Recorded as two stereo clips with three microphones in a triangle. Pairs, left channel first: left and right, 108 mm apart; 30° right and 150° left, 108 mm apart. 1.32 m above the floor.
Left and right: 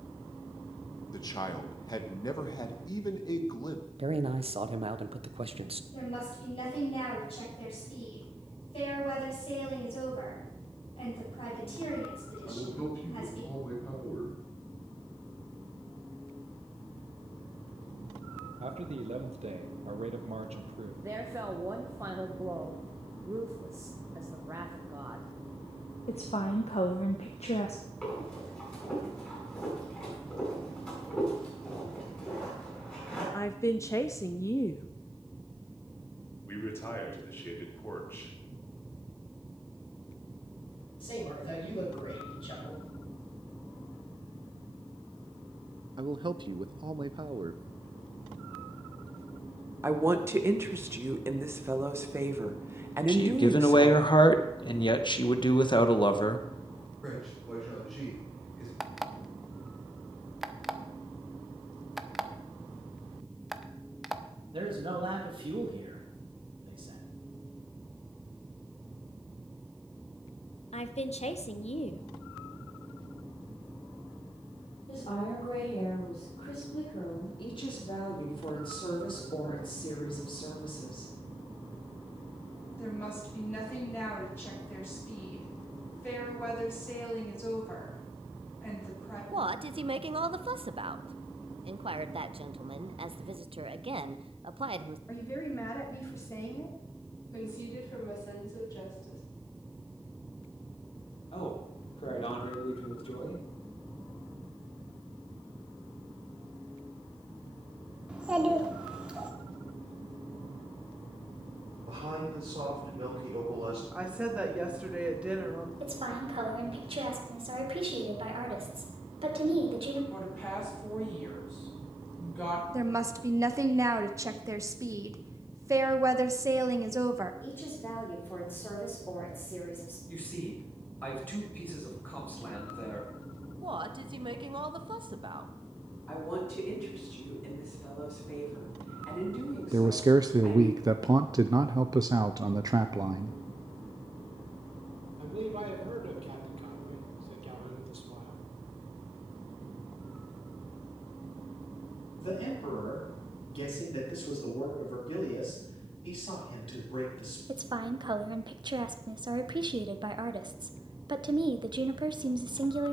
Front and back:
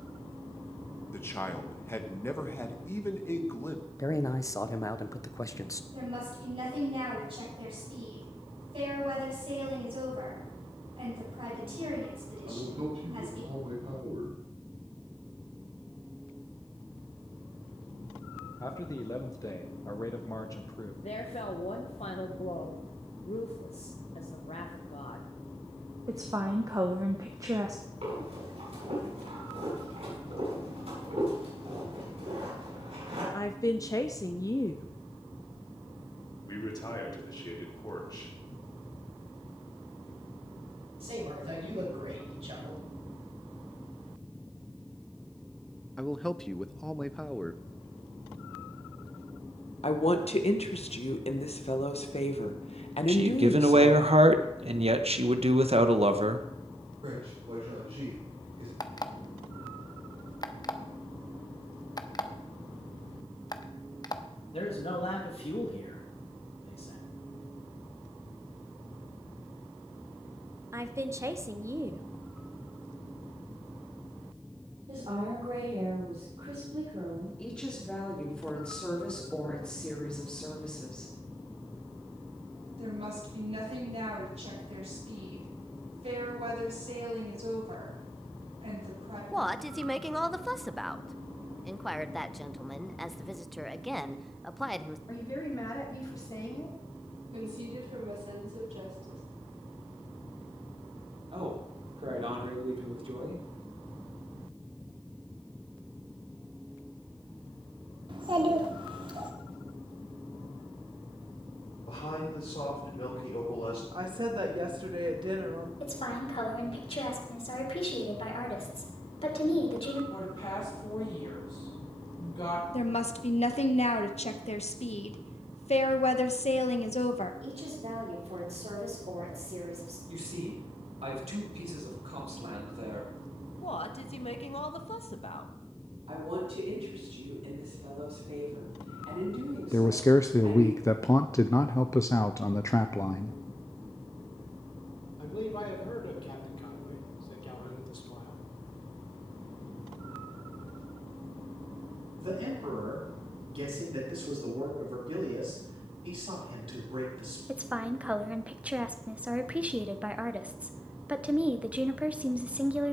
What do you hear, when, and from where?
1.1 s a man speaking: 35° left, 1.4 m
4.0 s a man speaking: 85° right, 0.9 m
5.9 s a woman speaking: 115° left, 7.5 m
12.4 s a man speaking: 155° left, 8 m
18.6 s a man speaking: 90° right, 0.8 m
21.0 s a woman speaking: 25° right, 1.1 m
26.1 s a woman speaking: 95° left, 1.0 m
28.0 s breathing: 170° left, 7.5 m
33.3 s a woman speaking: 25° left, 0.5 m
36.5 s a man speaking: 20° left, 3.5 m
41.0 s a man speaking: 125° left, 7.5 m
46.0 s a man speaking: 115° right, 0.6 m
49.8 s a woman speaking: 25° right, 1.4 m
53.1 s a man speaking: 130° left, 1.0 m
57.0 s a man speaking: straight behind, 5.5 m
58.8 s an alarm clock: straight ahead, 0.8 m
64.5 s a man speaking: 55° right, 2 m
70.7 s a woman speaking: 90° left, 0.8 m
74.9 s a woman speaking: 115° left, 5 m
77.4 s a woman speaking: 50° left, 4 m
82.8 s a woman speaking: 160° left, 8.5 m
89.3 s a woman speaking: 120° right, 0.7 m
95.1 s a woman speaking: 25° left, 3 m
97.3 s a woman speaking: 145° left, 8 m
101.3 s a man speaking: 120° left, 3 m
108.1 s a child speaking: 170° right, 1.7 m
111.9 s a man speaking: 55° right, 4.5 m
113.9 s a woman speaking: 170° right, 2.5 m
115.8 s a woman speaking: 60° right, 3.5 m
120.1 s a woman speaking: 5° left, 6 m
122.7 s a woman speaking: 30° right, 1.2 m
127.4 s a woman speaking: 160° left, 4 m
130.1 s a man speaking: 165° left, 5 m
133.6 s a woman speaking: 50° right, 1.1 m
136.1 s a woman speaking: 160° left, 9 m
139.7 s a man speaking: 70° right, 0.5 m
145.2 s a man speaking: 70° right, 3 m
152.2 s a man speaking: 120° left, 7.5 m
157.5 s a woman speaking: 130° right, 1.0 m